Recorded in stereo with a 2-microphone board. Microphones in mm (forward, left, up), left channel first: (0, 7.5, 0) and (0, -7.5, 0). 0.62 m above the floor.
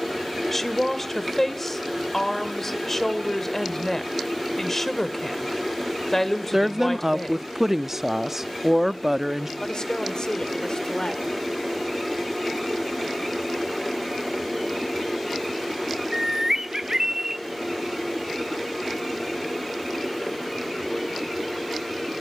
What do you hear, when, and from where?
0.5 s a woman speaking: 20° left (ahead or behind), 1.8 m
6.5 s a woman speaking: 20° right (ahead or behind), 0.6 m
9.6 s a man speaking: 60° left (ahead or behind), 2.5 m
16.1 s a bird: 30° right (ahead or behind), 0.6 m